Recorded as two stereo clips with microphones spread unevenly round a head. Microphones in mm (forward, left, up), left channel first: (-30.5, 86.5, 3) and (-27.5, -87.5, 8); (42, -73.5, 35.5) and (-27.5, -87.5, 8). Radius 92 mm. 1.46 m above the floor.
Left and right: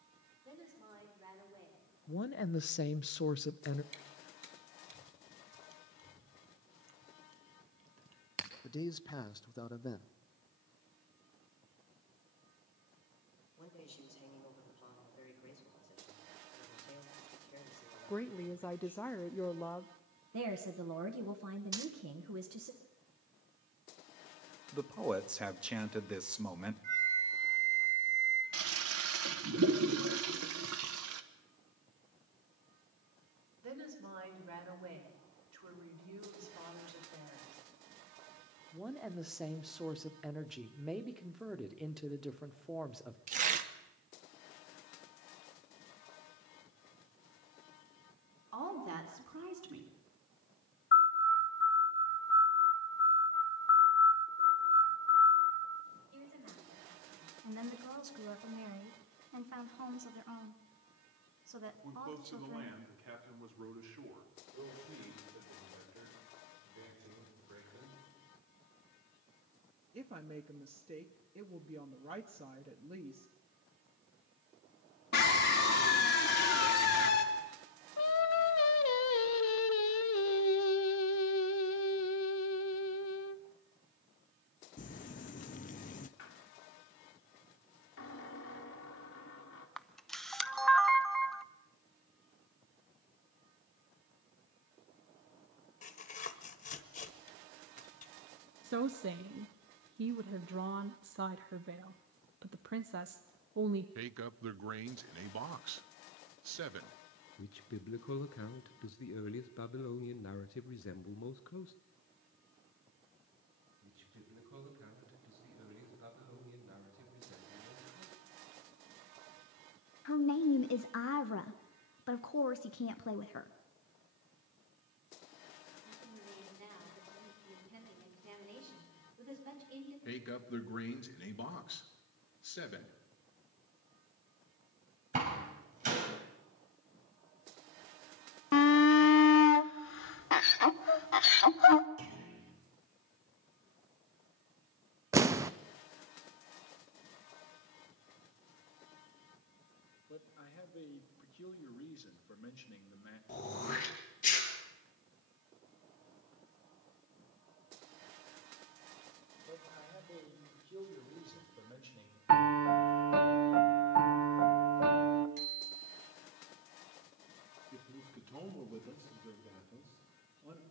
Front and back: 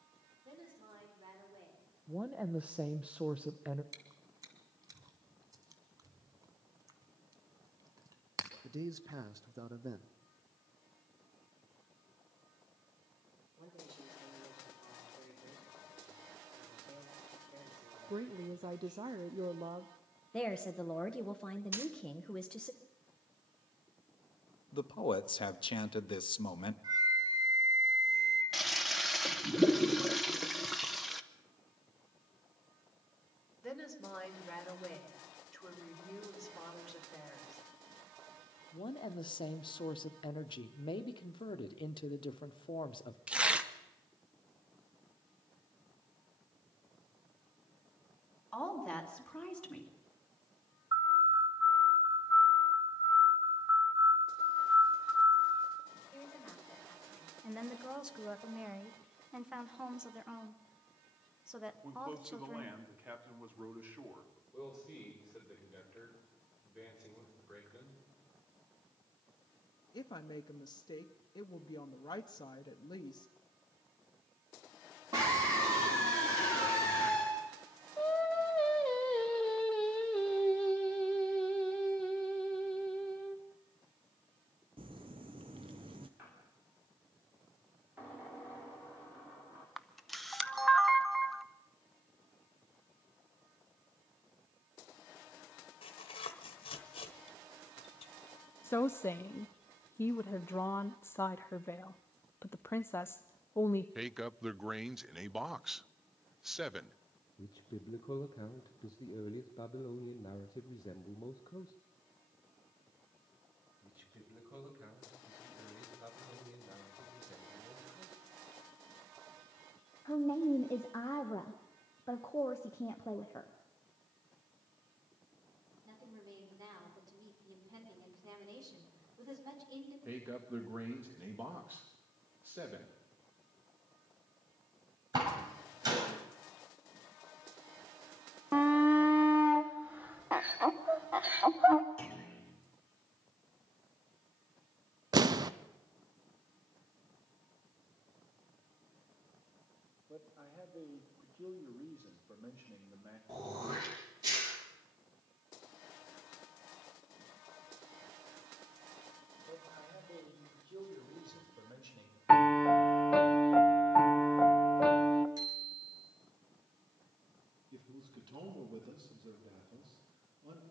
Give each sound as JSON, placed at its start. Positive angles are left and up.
{"t": 0.4, "sound": "a woman speaking", "azimuth_deg": -155, "distance_m": 5.0}
{"t": 2.1, "sound": "a woman speaking", "azimuth_deg": 95, "distance_m": 0.5}
{"t": 3.9, "sound": "chewing", "azimuth_deg": -120, "distance_m": 1.8}
{"t": 8.6, "sound": "a man speaking", "azimuth_deg": 160, "distance_m": 0.5}
{"t": 13.6, "sound": "a man speaking", "azimuth_deg": 150, "distance_m": 5.5}
{"t": 18.1, "sound": "a woman speaking", "azimuth_deg": 170, "distance_m": 0.6}
{"t": 20.3, "sound": "a woman speaking", "azimuth_deg": -70, "distance_m": 1.2}
{"t": 21.7, "sound": "a dropped coin", "azimuth_deg": -95, "distance_m": 0.8}
{"t": 24.7, "sound": "a man speaking", "azimuth_deg": -5, "distance_m": 0.8}
{"t": 26.8, "sound": "a flute", "azimuth_deg": -135, "distance_m": 3.5}
{"t": 28.5, "sound": "a toilet flushing", "azimuth_deg": -75, "distance_m": 1.3}
{"t": 33.6, "sound": "a woman speaking", "azimuth_deg": -75, "distance_m": 4.5}
{"t": 38.7, "sound": "a woman speaking", "azimuth_deg": 0, "distance_m": 1.0}
{"t": 43.3, "sound": "tearing paper", "azimuth_deg": -75, "distance_m": 1.0}
{"t": 48.5, "sound": "a woman speaking", "azimuth_deg": -65, "distance_m": 3.0}
{"t": 50.9, "sound": "a siren", "azimuth_deg": 130, "distance_m": 5.0}
{"t": 56.1, "sound": "a woman speaking", "azimuth_deg": -65, "distance_m": 9.0}
{"t": 57.4, "sound": "a woman speaking", "azimuth_deg": -90, "distance_m": 1.9}
{"t": 61.8, "sound": "a man speaking", "azimuth_deg": -100, "distance_m": 3.5}
{"t": 64.5, "sound": "a man speaking", "azimuth_deg": -85, "distance_m": 5.0}
{"t": 69.9, "sound": "a woman speaking", "azimuth_deg": -25, "distance_m": 1.0}
{"t": 75.1, "sound": "a scream", "azimuth_deg": 125, "distance_m": 4.0}
{"t": 78.0, "sound": "singing", "azimuth_deg": 90, "distance_m": 0.8}
{"t": 84.8, "sound": "crumpling", "azimuth_deg": 140, "distance_m": 0.6}
{"t": 86.2, "sound": "a squeak", "azimuth_deg": 110, "distance_m": 2.5}
{"t": 89.8, "sound": "a camera shutter", "azimuth_deg": 0, "distance_m": 0.5}
{"t": 95.8, "sound": "tearing paper", "azimuth_deg": 35, "distance_m": 1.1}
{"t": 98.6, "sound": "a woman speaking", "azimuth_deg": -55, "distance_m": 0.6}
{"t": 104.0, "sound": "a man speaking", "azimuth_deg": -90, "distance_m": 0.6}
{"t": 107.4, "sound": "a man speaking", "azimuth_deg": 80, "distance_m": 0.6}
{"t": 113.8, "sound": "a man speaking", "azimuth_deg": -100, "distance_m": 6.5}
{"t": 120.0, "sound": "a woman speaking", "azimuth_deg": 90, "distance_m": 0.6}
{"t": 125.8, "sound": "a woman speaking", "azimuth_deg": -135, "distance_m": 6.0}
{"t": 130.1, "sound": "a man speaking", "azimuth_deg": 115, "distance_m": 1.8}
{"t": 135.1, "sound": "a door slam", "azimuth_deg": -135, "distance_m": 5.5}
{"t": 138.5, "sound": "a shout", "azimuth_deg": 100, "distance_m": 0.6}
{"t": 142.0, "sound": "a clunk", "azimuth_deg": -65, "distance_m": 5.0}
{"t": 145.1, "sound": "an explosion", "azimuth_deg": -165, "distance_m": 0.7}
{"t": 150.1, "sound": "a man speaking", "azimuth_deg": 115, "distance_m": 2.0}
{"t": 153.3, "sound": "throat clearing", "azimuth_deg": 135, "distance_m": 3.5}
{"t": 159.5, "sound": "a man speaking", "azimuth_deg": -150, "distance_m": 5.0}
{"t": 162.3, "sound": "a piano", "azimuth_deg": -65, "distance_m": 1.3}
{"t": 165.4, "sound": "a bicycle bell", "azimuth_deg": -135, "distance_m": 4.5}
{"t": 167.7, "sound": "a man speaking", "azimuth_deg": -165, "distance_m": 3.0}